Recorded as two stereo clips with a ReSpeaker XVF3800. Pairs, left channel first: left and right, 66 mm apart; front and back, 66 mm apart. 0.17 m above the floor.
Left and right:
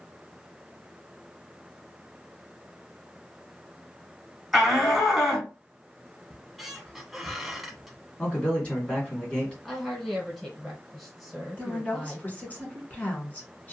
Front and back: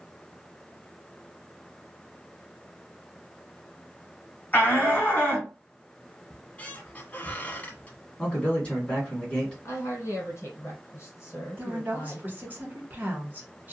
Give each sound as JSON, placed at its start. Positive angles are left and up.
{"t": 4.5, "sound": "a shout", "azimuth_deg": -5, "distance_m": 1.2}
{"t": 6.3, "sound": "a squeak", "azimuth_deg": -10, "distance_m": 0.7}
{"t": 8.2, "sound": "a man speaking", "azimuth_deg": 45, "distance_m": 1.4}
{"t": 9.7, "sound": "a woman speaking", "azimuth_deg": 5, "distance_m": 1.7}
{"t": 11.6, "sound": "a woman speaking", "azimuth_deg": 135, "distance_m": 1.3}